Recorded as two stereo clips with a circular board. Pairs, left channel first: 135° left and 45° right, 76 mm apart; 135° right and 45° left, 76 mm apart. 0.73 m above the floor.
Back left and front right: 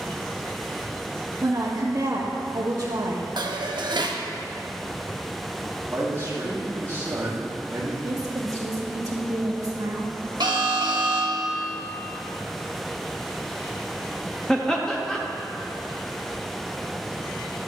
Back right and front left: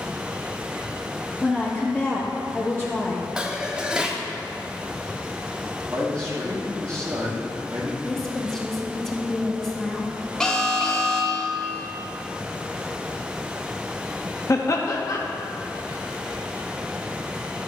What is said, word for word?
When I come back, I will try. By the strength of the sun, and these questions continue in this mouth.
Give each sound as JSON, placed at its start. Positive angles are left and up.
{"t": 1.4, "sound": "a woman speaking", "azimuth_deg": -60, "distance_m": 1.2}
{"t": 3.4, "sound": "dishes clattering", "azimuth_deg": -30, "distance_m": 0.7}
{"t": 5.9, "sound": "a man speaking", "azimuth_deg": 15, "distance_m": 2.0}
{"t": 8.0, "sound": "a woman speaking", "azimuth_deg": -50, "distance_m": 1.5}
{"t": 10.4, "sound": "an alarm", "azimuth_deg": -50, "distance_m": 1.0}
{"t": 14.5, "sound": "laughter", "azimuth_deg": -145, "distance_m": 0.8}